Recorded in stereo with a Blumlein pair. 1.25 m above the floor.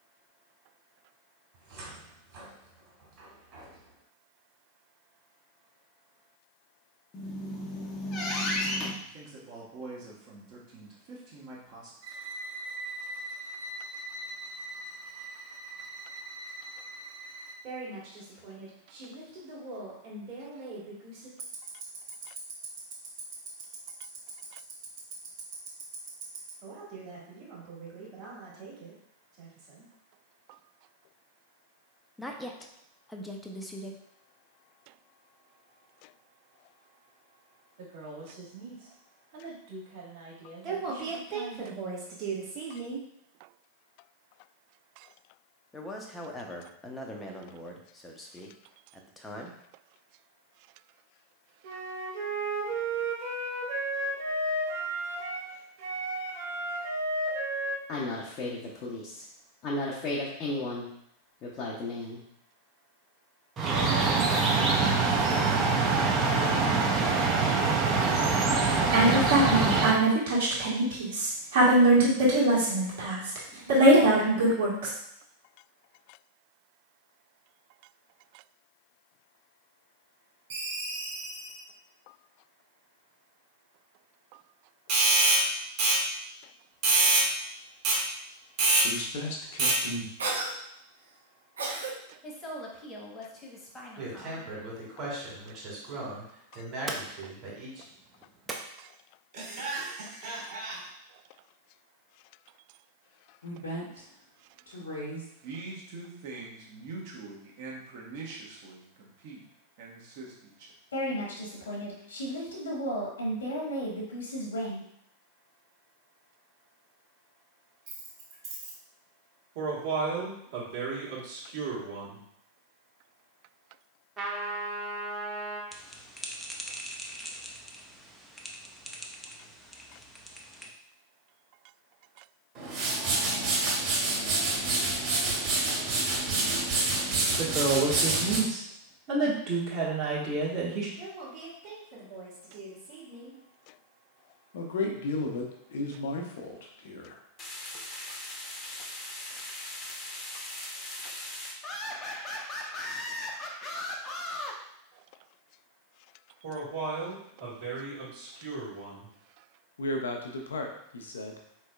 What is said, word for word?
Thinks that while boys of from thirteen to fifteen might possibly very much disappointed, she lifted the wool, and there lay the goose of... Oh, I'll do that for you, Uncle Wiggily, but I'll not take it, Jackie said. Not yet, objected the suitor. The girl was his niece, and the Duke had an idea. There won't be a thing for the boys to do this evening. There was, however, another man on board, so to speak, at the time. I'm not afraid of the police. I'm not afraid of anyone, replied the man. And of that night I never touched pen and piece, having learned a bitter lesson in the past, but laid it out in good works. It is best kept in... His sole appeal was to the spinal column. We have tampered with a question which has grown in magnitude by each... We bent to raise... These two things mutually and perniciously compete and assist each other. Very much disappointed, she lifted the wool, and there lay the goose's wing. For a while, a very obscure one. The girl was his niece, and the Duke had an idea that he should... There won't be a thing for the boys to do this evening. A great deal of it is my fault, dear. For a while, a very obscure one. We're about to depart, he said.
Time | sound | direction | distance
1.5 | a cupboard door | 40° right | 2.0 m
7.1 | a squeak | 30° left | 0.7 m
9.0 | a man speaking | 45° right | 1.0 m
12.0 | a violin | 40° right | 1.3 m
17.6 | a woman speaking | 40° right | 1.6 m
21.4 | ticking | 40° right | 0.9 m
26.6 | a man speaking | 35° right | 1.8 m
32.2 | a woman speaking | 5° left | 0.6 m
37.8 | a woman speaking | 60° right | 1.7 m
40.6 | a woman speaking | 30° right | 1.5 m
45.7 | a man speaking | 10° left | 0.7 m
51.6 | a flute | 50° right | 0.9 m
57.9 | a woman speaking | 35° left | 0.7 m
63.6 | a bird | 25° right | 0.6 m
68.9 | a woman speaking | 60° right | 1.5 m
80.5 | a ringtone | 55° right | 1.6 m
84.9 | a doorbell | 40° right | 1.5 m
88.8 | a man speaking | 50° left | 0.9 m
90.2 | a cough | 65° right | 0.8 m
92.2 | a woman speaking | 20° left | 1.0 m
94.0 | a man speaking | 35° right | 1.8 m
96.9 | hammering | 15° right | 0.5 m
99.3 | laughter | 50° right | 1.8 m
103.4 | a woman speaking | 65° left | 1.0 m
105.4 | a man speaking | 50° right | 1.1 m
110.9 | a woman speaking | 65° left | 1.2 m
117.9 | keys jangling | 35° right | 1.3 m
119.5 | a man speaking | 50° right | 1.5 m
124.2 | a trumpet | 20° right | 1.0 m
125.7 | a bell | 5° left | 0.5 m
132.6 | a whoosh | 40° right | 1.9 m
137.4 | a woman speaking | 35° right | 1.3 m
141.0 | a woman speaking | 50° right | 1.5 m
144.5 | a man speaking | 60° left | 0.7 m
147.4 | frying | 20° left | 0.8 m
151.6 | laughter | 25° left | 0.7 m
156.4 | a man speaking | 65° right | 1.6 m
159.8 | a man speaking | 70° left | 0.5 m